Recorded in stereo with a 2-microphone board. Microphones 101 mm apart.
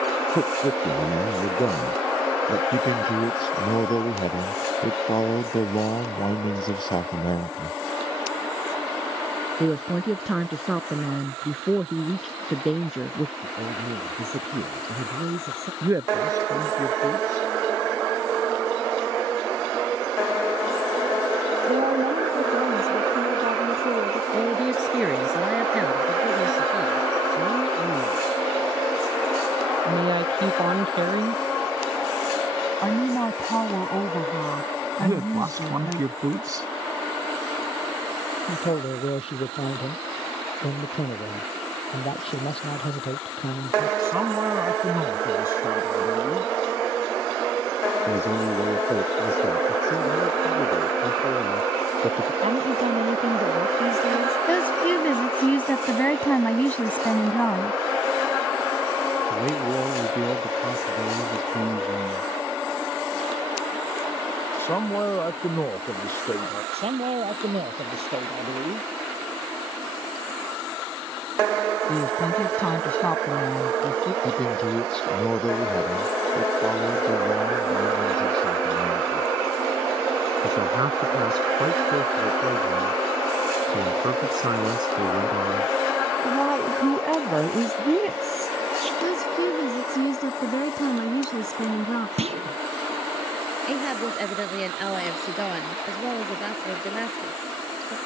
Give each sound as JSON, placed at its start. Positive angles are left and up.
{"t": 0.3, "sound": "a man speaking", "side_deg": 30}
{"t": 2.7, "sound": "a man speaking", "side_deg": 50}
{"t": 9.6, "sound": "a woman speaking", "side_deg": -5}
{"t": 13.4, "sound": "a woman speaking", "side_deg": -75}
{"t": 15.8, "sound": "a man speaking", "side_deg": -30}
{"t": 21.7, "sound": "a woman speaking", "side_deg": -70}
{"t": 24.3, "sound": "a man speaking", "side_deg": -10}
{"t": 29.9, "sound": "a woman speaking", "side_deg": -45}
{"t": 32.8, "sound": "a woman speaking", "side_deg": 25}
{"t": 35.0, "sound": "a man speaking", "side_deg": -35}
{"t": 38.5, "sound": "a man speaking", "side_deg": 65}
{"t": 44.0, "sound": "a man speaking", "side_deg": -25}
{"t": 48.1, "sound": "a man speaking", "side_deg": -20}
{"t": 52.4, "sound": "a woman speaking", "side_deg": -85}
{"t": 54.5, "sound": "a woman speaking", "side_deg": 15}
{"t": 59.3, "sound": "a man speaking", "side_deg": 0}
{"t": 64.6, "sound": "a man speaking", "side_deg": 20}
{"t": 66.7, "sound": "a man speaking", "side_deg": -70}
{"t": 71.9, "sound": "a woman speaking", "side_deg": 15}
{"t": 74.2, "sound": "a man speaking", "side_deg": 5}
{"t": 80.4, "sound": "a man speaking", "side_deg": -45}
{"t": 86.2, "sound": "a woman speaking", "side_deg": 0}
{"t": 89.0, "sound": "a woman speaking", "side_deg": 40}
{"t": 92.2, "sound": "a clunk", "side_deg": -80}
{"t": 93.7, "sound": "a woman speaking", "side_deg": 0}